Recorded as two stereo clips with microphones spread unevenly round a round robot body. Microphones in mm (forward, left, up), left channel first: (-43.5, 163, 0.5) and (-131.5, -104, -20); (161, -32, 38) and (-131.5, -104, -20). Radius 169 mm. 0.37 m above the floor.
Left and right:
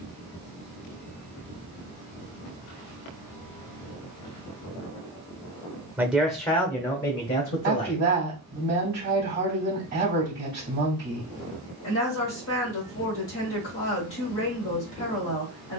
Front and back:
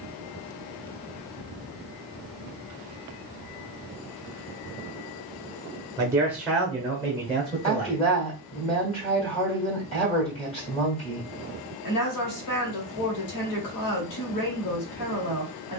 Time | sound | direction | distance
6.0 | a man speaking | 170° right | 0.8 m
7.6 | a woman speaking | 60° right | 1.8 m
11.8 | a woman speaking | 25° left | 1.4 m